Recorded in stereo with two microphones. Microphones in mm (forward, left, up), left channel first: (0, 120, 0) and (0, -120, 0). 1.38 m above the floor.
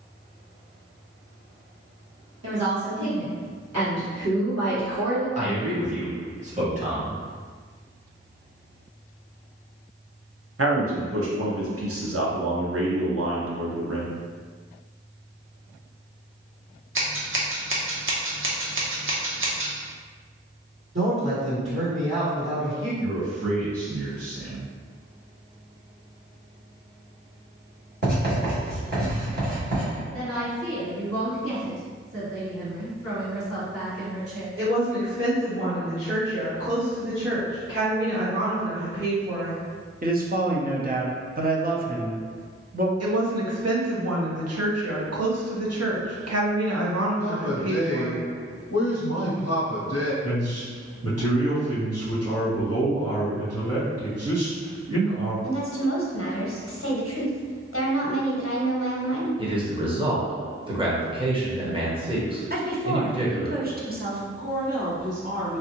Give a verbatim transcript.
And who might court? Don't let them turn me out without a hint. Then I fear you won't get it, said Lady Henry, throwing herself back in her chair. It was an expensive one in the churchyard, close to the church. Katerina Ivanovna had paid for it. It is folly, no doubt, but I love him. What? It was an expensive one in the churchyard, close to the church. Katerina Ivanovna Papa had paid Day. for it. Where's my Papa Day? Hence, material things which are below our intellect exist in our... And as to most matters, to say the truth, there are not many that I know my own mind. It is the result, the gratification that man seeks. As before, he reproached himself. Coronel, his arm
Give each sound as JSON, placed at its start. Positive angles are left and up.
{"t": 2.4, "sound": "a woman speaking", "side_deg": -85, "distance_m": 1.8}
{"t": 3.7, "sound": "a woman speaking", "side_deg": -75, "distance_m": 1.9}
{"t": 5.3, "sound": "a man speaking", "side_deg": -30, "distance_m": 1.5}
{"t": 10.6, "sound": "a man speaking", "side_deg": -60, "distance_m": 0.7}
{"t": 16.9, "sound": "scissors", "side_deg": -55, "distance_m": 0.8}
{"t": 20.9, "sound": "a man speaking", "side_deg": -55, "distance_m": 1.2}
{"t": 23.0, "sound": "a man speaking", "side_deg": -60, "distance_m": 1.6}
{"t": 28.0, "sound": "writing", "side_deg": -40, "distance_m": 1.7}
{"t": 30.1, "sound": "a woman speaking", "side_deg": -65, "distance_m": 1.9}
{"t": 34.6, "sound": "a woman speaking", "side_deg": -55, "distance_m": 1.2}
{"t": 40.0, "sound": "a man speaking", "side_deg": -35, "distance_m": 0.6}
{"t": 43.0, "sound": "a woman speaking", "side_deg": -75, "distance_m": 0.8}
{"t": 47.2, "sound": "a man speaking", "side_deg": 75, "distance_m": 0.6}
{"t": 50.2, "sound": "a man speaking", "side_deg": -70, "distance_m": 1.5}
{"t": 55.4, "sound": "a woman speaking", "side_deg": 55, "distance_m": 0.8}
{"t": 59.4, "sound": "a man speaking", "side_deg": -20, "distance_m": 1.0}
{"t": 62.5, "sound": "a woman speaking", "side_deg": -35, "distance_m": 0.7}
{"t": 64.4, "sound": "a woman speaking", "side_deg": -70, "distance_m": 2.0}